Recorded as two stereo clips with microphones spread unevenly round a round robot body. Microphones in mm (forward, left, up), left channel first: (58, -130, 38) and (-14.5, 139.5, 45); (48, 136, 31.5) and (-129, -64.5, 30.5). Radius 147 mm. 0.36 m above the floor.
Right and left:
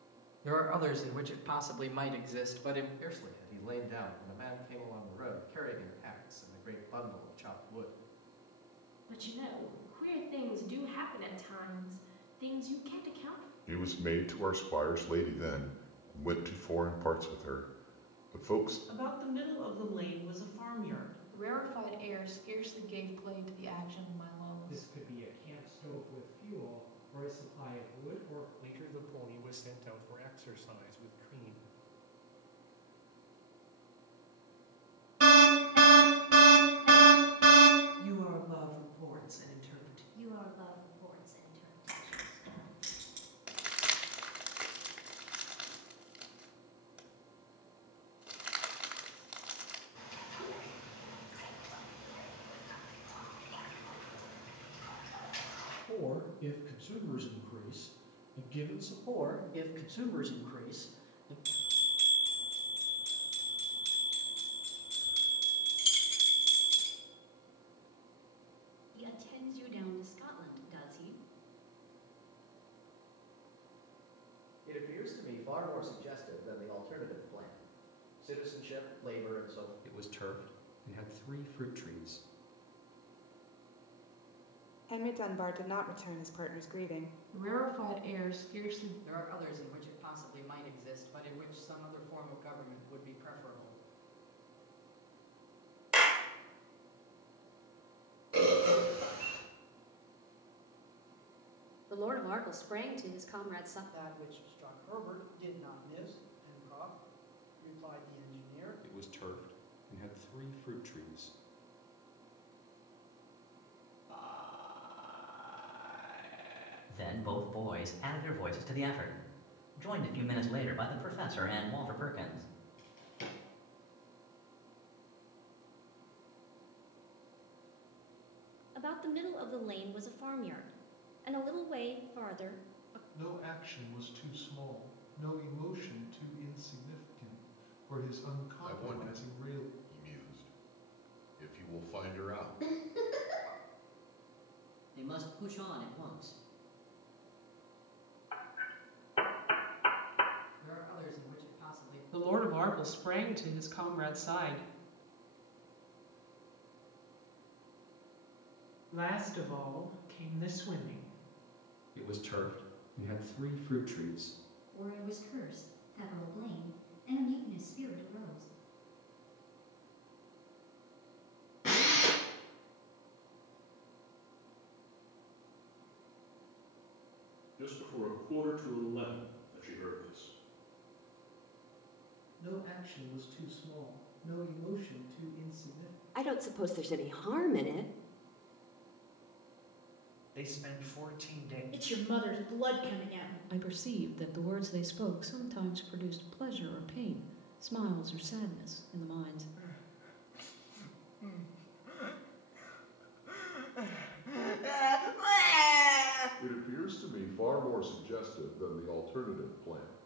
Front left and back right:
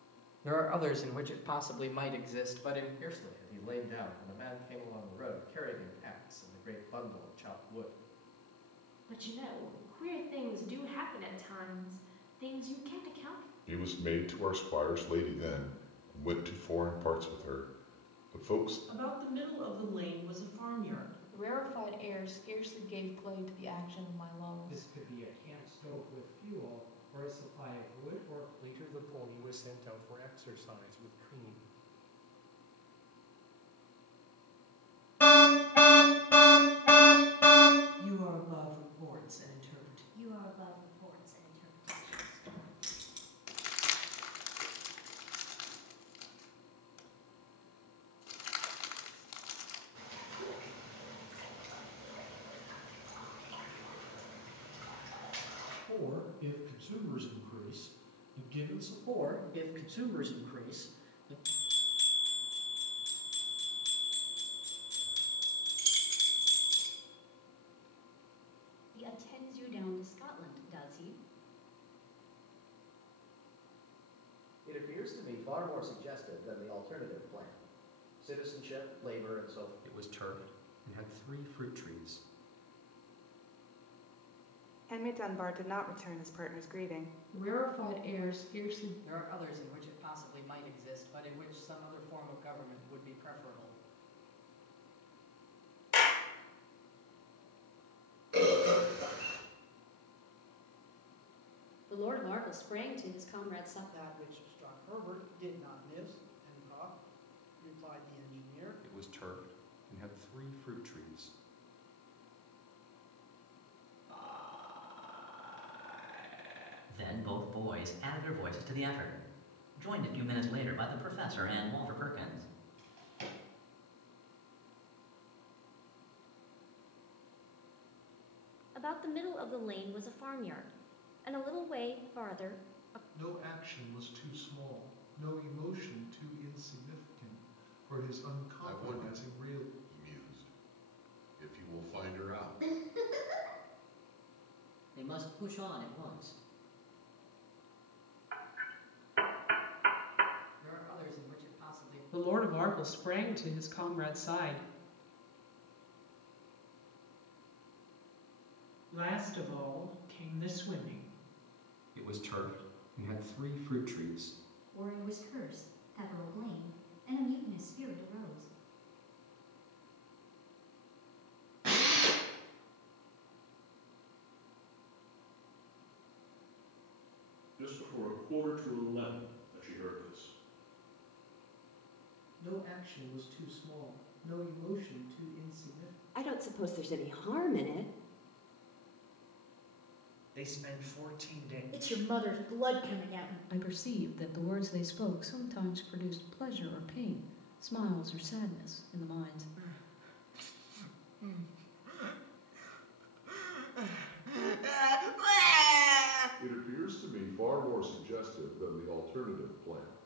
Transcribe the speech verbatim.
There are others in which it possibly might exist, but in Scarcely had he lain down when a man came along the road carrying an axe and a great bundle of chopped wood. But you know, queer things do happen at times. Things you can't account for. He was maid to our squire's lady then, and went to foreign parts with her. But folks... About the middle of the lane was a farmyard. The rarefied air scarcely gave play to the action of my lungs. This could be a camp stove with fuel, or a supply of wood, or... Later the pony was sent out for exercise with cream. You are above reports and interpretation. You are above reports and interpretations. Or, if consumers increase, the given support, or if consumers increase, the He attends you down to Scotland, does he? It appears to me far more suggestive than the alternative plan. Citizenship, labor, and so forth. It was turfed and had three fruit trees. Henry Dunbar did not return his partner's greeting. The rarefied air scarcely... There are others in which it possibly might exist, but in which some other form of government would be preferable. The Lord of Arkle sprang to his comrade's side. That which struck Herbert did not miss, Pencroff, replied the engineer. It was turfed and had three fruit trees. Then both boys added their voices to the effort, joined a few minutes later by the Professor and Walter Perkins. About the middle of the lane was a farmyard, and a little way farther... No action was too small, no emotion too insignificant for his uncompromising raillery. He mused. If you will find her out. They must push on at once. There are others in which it possibly... The Lord of Arkle sprang to his comrade's side. Last of all came the swimming. It was turfed and had three fruit trees. Where it was cursed, Pepperell blamed, and a mutinous spirit arose. Just before a quarter to eleven that she heard this. No action was too small, no emotion too insignificant. I don't suppose there's any harm in it. They spend fourteen days... It's your mother's blood coming out. I perceived that the words they spoke sometimes produced pleasure or pain, smiles or sadness in the minds. It appears to me far more suggestive than the alternative plan.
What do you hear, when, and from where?
0.4 s a man speaking: 150° left, 1.7 m; by 2.9 s 55° left, 1.4 m
3.0 s a man speaking: 110° left, 3 m
9.1 s a woman speaking: 145° left, 4 m
13.7 s a man speaking: 5° right, 1.1 m
18.9 s a woman speaking: 155° right, 3.5 m
21.3 s a woman speaking: 110° left, 1.9 m
24.7 s a woman speaking: 140° right, 3.5 m
28.6 s a man speaking: 160° left, 1.6 m
35.2 s an alarm: 130° left, 2 m
38.0 s a woman speaking: 165° left, 3.5 m
40.1 s a woman speaking: 170° left, 3 m
41.9 s crushing: 155° left, 3 m
43.5 s crumpling: 20° left, 1.0 m
50.0 s a bird: 155° right, 4.5 m
55.9 s a man speaking: 135° right, 5.5 m
59.1 s a man speaking: straight behind, 2 m
61.5 s a bell: 125° left, 4 m
65.8 s keys jangling: 145° right, 1.6 m
68.9 s a woman speaking: 90° left, 1.7 m
74.7 s a man speaking: 160° left, 1.7 m
79.8 s a man speaking: 125° right, 1.7 m
84.9 s a woman speaking: 35° right, 0.8 m
87.3 s a woman speaking: 100° left, 2.5 m
89.0 s a man speaking: 165° left, 3 m
95.9 s a clap: 20° left, 1.3 m
98.3 s a bird: 175° left, 3 m
101.9 s a woman speaking: 40° left, 1.4 m
103.9 s a man speaking: 175° left, 2 m
108.8 s a man speaking: 50° right, 1.2 m
114.1 s a rattle: straight behind, 3 m
116.9 s a man speaking: 155° right, 2.5 m
122.8 s a drawer: 140° right, 3.5 m
128.8 s a woman speaking: 125° left, 0.9 m
133.1 s a man speaking: 145° right, 3 m
138.6 s a man speaking: 160° right, 2 m
142.6 s a giggle: 135° right, 4.5 m
144.9 s a man speaking: 155° left, 4 m
148.3 s hammering: 135° right, 1.0 m
150.6 s a man speaking: 150° right, 5 m
152.1 s a woman speaking: 100° left, 2 m
158.9 s a woman speaking: 175° right, 4.5 m
161.9 s a man speaking: 140° right, 4.5 m
164.7 s a woman speaking: 140° right, 4.5 m
171.6 s a drill: 140° right, 5 m
177.6 s a man speaking: straight behind, 5.5 m
182.4 s a man speaking: 140° right, 5 m
186.2 s a woman speaking: 15° left, 0.9 m
190.3 s a man speaking: 170° right, 2 m
191.7 s a woman speaking: 155° left, 1.3 m
193.5 s a woman speaking: 55° left, 1.1 m
199.6 s crying: 155° right, 0.8 m
206.4 s a man speaking: 135° right, 1.4 m